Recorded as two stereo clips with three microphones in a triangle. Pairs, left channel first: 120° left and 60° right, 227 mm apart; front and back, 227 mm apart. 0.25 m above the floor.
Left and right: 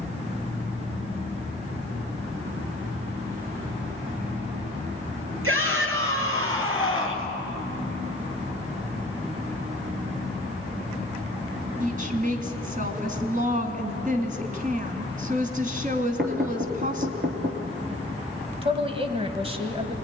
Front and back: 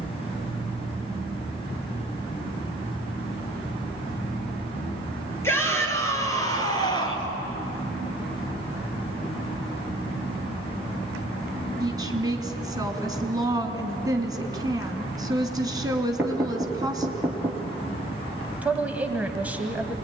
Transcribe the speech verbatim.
Each makes itself as long and thin as it can, so as to show as little as possible. Totally ignorant was she of the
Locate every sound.
5.4 s a shout: 80° right, 4.5 m; by 7.3 s 70° right, 3.5 m
11.8 s a woman speaking: 110° right, 2.5 m
16.2 s knocking: 100° right, 3.5 m
18.6 s a woman speaking: 100° right, 1.5 m